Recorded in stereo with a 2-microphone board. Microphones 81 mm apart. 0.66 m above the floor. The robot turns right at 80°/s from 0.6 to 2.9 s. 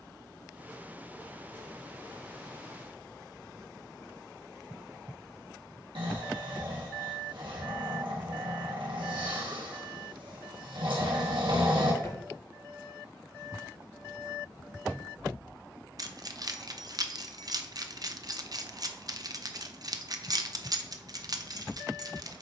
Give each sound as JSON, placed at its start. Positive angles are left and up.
{"t": 6.0, "sound": "snoring", "side_deg": -80, "distance_m": 1.8}
{"t": 12.0, "sound": "a thud", "side_deg": 35, "distance_m": 2.5}
{"t": 16.0, "sound": "keys jangling", "side_deg": -50, "distance_m": 0.6}